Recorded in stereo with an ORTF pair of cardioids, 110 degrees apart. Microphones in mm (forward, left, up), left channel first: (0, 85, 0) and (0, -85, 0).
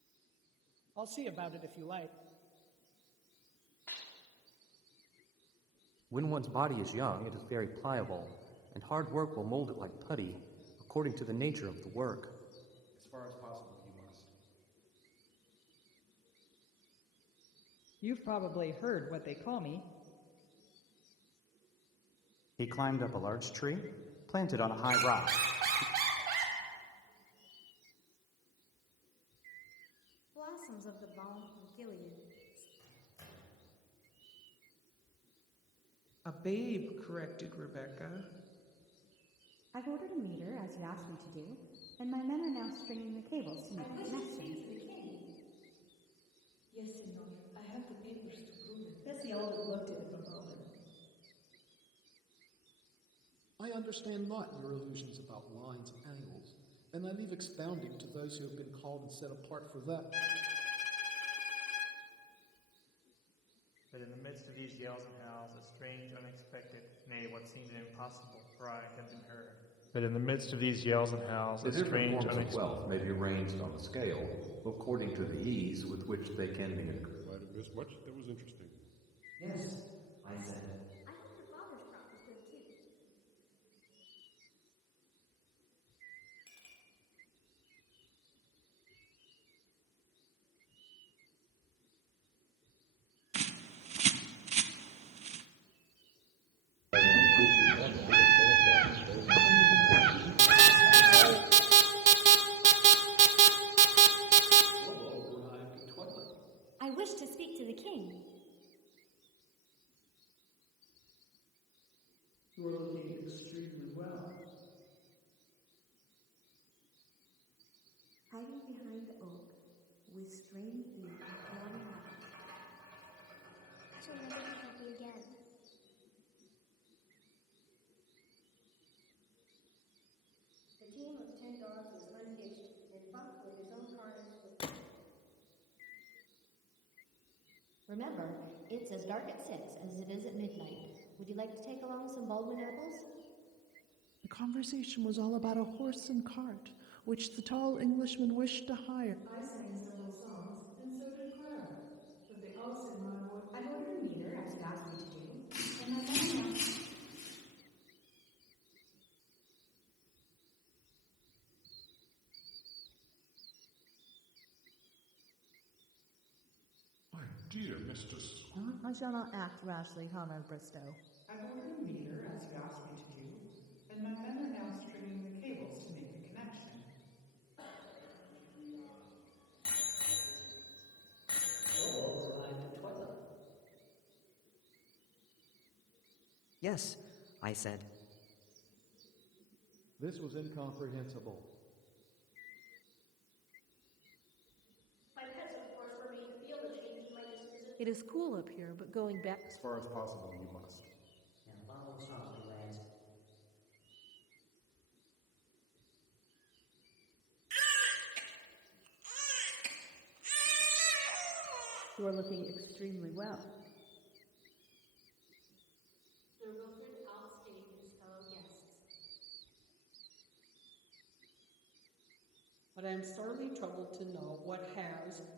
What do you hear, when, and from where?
1.0 s a man speaking: 40° right, 0.6 m
3.9 s dishes clattering: 10° left, 2.5 m
6.1 s a man speaking: 20° right, 0.7 m
13.0 s a man speaking: 5° right, 3.5 m
18.0 s a woman speaking: 45° left, 0.5 m
22.6 s a man speaking: 20° left, 0.9 m
24.8 s a squeak: 65° right, 3.5 m
30.4 s a woman speaking: 60° left, 1.7 m
32.8 s a microwave: 20° left, 5 m
36.2 s a woman speaking: 5° left, 1.3 m
39.7 s a woman speaking: 15° right, 1.1 m
43.8 s a woman speaking: 55° left, 6.5 m
46.7 s a woman speaking: 35° left, 4.5 m
49.0 s a woman speaking: 40° left, 4 m
53.6 s a man speaking: 30° right, 1.3 m
60.1 s a violin: 45° left, 1.7 m
63.9 s a man speaking: 20° left, 1.7 m
69.9 s a man speaking: 25° left, 0.7 m
71.6 s a man speaking: 25° right, 2.5 m
77.2 s a man speaking: 50° right, 1.1 m
79.4 s a man speaking: 30° right, 5.5 m
81.1 s a woman speaking: 65° left, 2.5 m
86.5 s a clink: 35° left, 4 m
93.3 s a bird: 40° right, 0.8 m
96.9 s a scream: 65° right, 0.9 m
100.4 s an alarm: 45° right, 1.7 m
104.8 s a man speaking: 5° right, 4 m
106.8 s a woman speaking: 40° right, 1.4 m
112.6 s a woman speaking: 65° left, 2.5 m
118.3 s a woman speaking: 20° right, 2 m
121.0 s a rattle: 20° right, 7 m
124.0 s a woman speaking: 55° left, 1.3 m
130.8 s a woman speaking: 25° right, 4 m
134.6 s a gunshot: 35° left, 0.8 m
137.9 s a woman speaking: 45° right, 2.5 m
144.2 s a woman speaking: 60° right, 0.7 m
149.2 s a woman speaking: 35° right, 5 m
153.5 s a woman speaking: 20° left, 5.5 m
155.5 s a bird: 45° left, 4.5 m
167.1 s a man speaking: 25° right, 2 m
168.8 s a woman speaking: 20° right, 0.5 m
171.3 s a woman speaking: 50° left, 6 m
177.6 s a bicycle bell: 30° left, 2 m
181.8 s a man speaking: 50° left, 5 m
186.6 s a man speaking: 70° left, 0.6 m
190.0 s a man speaking: 25° right, 0.7 m
195.2 s a woman speaking: 60° left, 6 m
197.8 s a woman speaking: 60° right, 0.6 m
199.5 s a man speaking: 20° left, 2.0 m
201.4 s a man speaking: 55° left, 6.5 m
207.5 s a baby crying: 45° right, 2 m
212.0 s a woman speaking: 10° right, 1.0 m
216.4 s a woman speaking: 30° right, 4 m
222.8 s a woman speaking: 35° right, 1.9 m